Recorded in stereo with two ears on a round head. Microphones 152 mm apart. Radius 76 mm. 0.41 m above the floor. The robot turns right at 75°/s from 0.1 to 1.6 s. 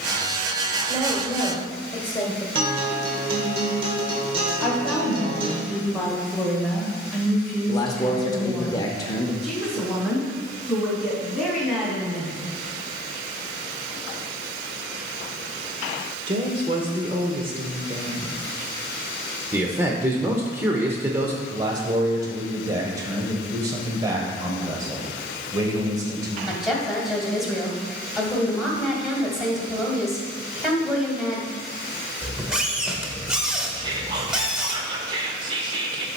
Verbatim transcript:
Now, now, excited. I found her, replied Florida, and refused. The last words are told the deck turned. She was a woman who would get very mad in a minute. James was the oldest in the family. The effect is most curious to those. The last warrior to leave the deck turned and threw something back on the vessel, waiting an instant to. Like Jephthah, judge of Israel, of whom the mock mad Hamlet sang to Polonius, Count William had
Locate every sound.
0.9 s a woman speaking: 40° right, 1.7 m; by 2.5 s 15° left, 1.7 m
2.5 s a guitar: 30° right (ahead or behind), 1.4 m
4.6 s a woman speaking: centre (ahead or behind), 1.8 m
7.7 s a man speaking: 25° left (ahead or behind), 0.9 m
9.4 s a woman speaking: centre (ahead or behind), 3.5 m
16.3 s a woman speaking: 30° right (ahead or behind), 1.1 m
19.5 s a man speaking: 15° right (ahead or behind), 0.8 m
21.5 s a man speaking: 20° right (ahead or behind), 1.4 m
26.5 s a woman speaking: centre (ahead or behind), 2 m
32.2 s a squeak: 5° right (ahead or behind), 0.9 m
33.7 s whispering: 25° right (ahead or behind), 1.0 m